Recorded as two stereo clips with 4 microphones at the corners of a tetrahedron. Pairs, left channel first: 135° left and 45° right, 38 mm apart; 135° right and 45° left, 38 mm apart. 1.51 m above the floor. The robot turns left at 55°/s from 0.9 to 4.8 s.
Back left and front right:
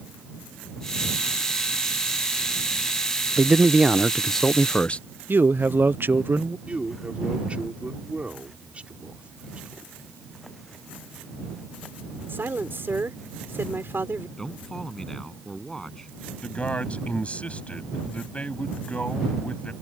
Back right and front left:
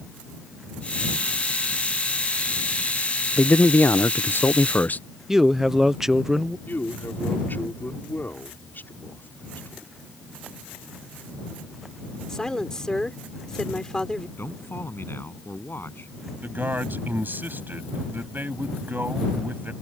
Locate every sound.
3.4 s a man speaking: 95° right; by 5.0 s 175° right
5.3 s a man speaking: 35° right
6.7 s a man speaking: 105° right
12.3 s a woman speaking: 60° right
14.4 s a man speaking: 150° right
16.4 s a man speaking: 80° left